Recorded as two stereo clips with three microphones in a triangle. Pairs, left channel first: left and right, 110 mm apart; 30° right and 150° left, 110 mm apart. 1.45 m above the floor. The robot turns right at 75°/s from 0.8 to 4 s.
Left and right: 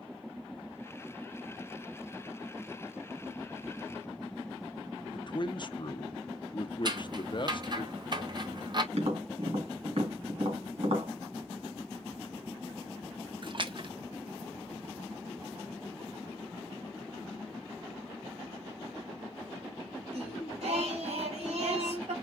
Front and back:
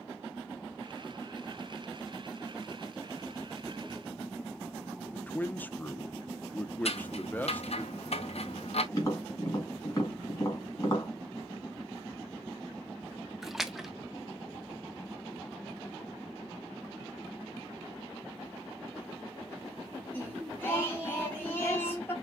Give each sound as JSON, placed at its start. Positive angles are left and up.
{"t": 5.1, "sound": "a man speaking", "azimuth_deg": 45, "distance_m": 0.6}
{"t": 6.8, "sound": "scissors", "azimuth_deg": -45, "distance_m": 0.8}
{"t": 8.9, "sound": "tapping", "azimuth_deg": -85, "distance_m": 3.0}
{"t": 13.4, "sound": "a splash", "azimuth_deg": -125, "distance_m": 0.7}
{"t": 20.1, "sound": "singing", "azimuth_deg": -100, "distance_m": 3.0}